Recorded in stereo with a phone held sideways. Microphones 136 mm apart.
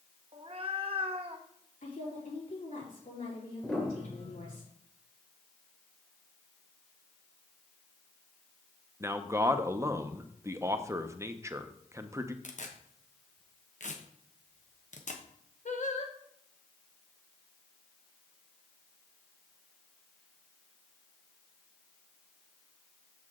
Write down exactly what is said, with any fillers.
I feel that anything less will neither be appeal to any of yours. Now God alone, the author of nature, can produce...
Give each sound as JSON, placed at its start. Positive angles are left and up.
{"t": 0.3, "sound": "a cat meowing", "side_deg": -45, "distance_m": 0.7}
{"t": 1.8, "sound": "a woman speaking", "side_deg": 75, "distance_m": 4.0}
{"t": 3.6, "sound": "a piano", "side_deg": 5, "distance_m": 1.6}
{"t": 9.0, "sound": "a man speaking", "side_deg": -20, "distance_m": 0.7}
{"t": 12.4, "sound": "tearing paper", "side_deg": 65, "distance_m": 1.0}
{"t": 15.7, "sound": "singing", "side_deg": 65, "distance_m": 1.1}